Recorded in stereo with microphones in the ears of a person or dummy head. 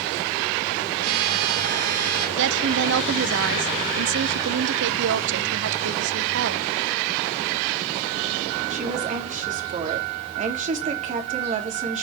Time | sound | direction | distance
1.0 | a trumpet | 90° right | 6 m
2.4 | a woman speaking | 60° right (ahead or behind) | 0.8 m
8.7 | a woman speaking | 35° right (ahead or behind) | 3 m